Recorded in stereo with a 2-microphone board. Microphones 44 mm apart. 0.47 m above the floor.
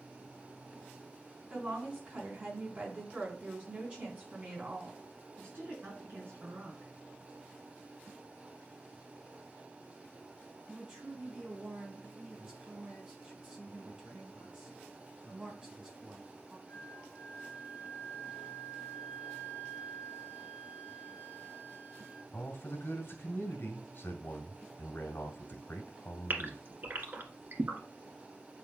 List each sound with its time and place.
1.5 s a woman speaking: 35° right (ahead or behind), 4 m
5.4 s a woman speaking: 60° right (ahead or behind), 4 m
10.7 s a man speaking: 20° right (ahead or behind), 4.5 m
16.7 s a flute: 50° right (ahead or behind), 1.3 m
22.3 s a man speaking: 60° left (ahead or behind), 2 m
26.3 s a gasp: 45° right (ahead or behind), 1.6 m